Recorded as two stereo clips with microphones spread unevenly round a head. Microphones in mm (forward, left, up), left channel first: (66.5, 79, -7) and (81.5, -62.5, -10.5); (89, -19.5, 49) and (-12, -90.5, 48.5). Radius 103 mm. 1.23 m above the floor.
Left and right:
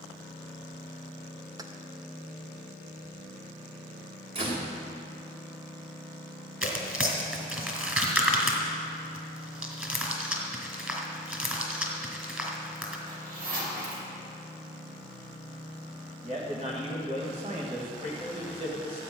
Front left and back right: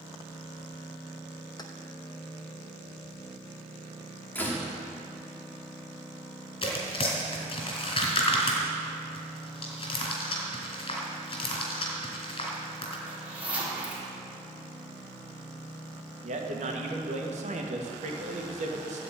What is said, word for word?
Yet did not even brilliant scientists frequently use it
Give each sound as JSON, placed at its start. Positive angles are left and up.
{"t": 1.6, "sound": "keys jangling", "azimuth_deg": -20, "distance_m": 0.9}
{"t": 4.3, "sound": "a door slam", "azimuth_deg": -40, "distance_m": 2.5}
{"t": 6.6, "sound": "tearing paper", "azimuth_deg": -5, "distance_m": 2.5}
{"t": 13.1, "sound": "a zipper", "azimuth_deg": -70, "distance_m": 3.5}
{"t": 16.2, "sound": "a man speaking", "azimuth_deg": -145, "distance_m": 1.7}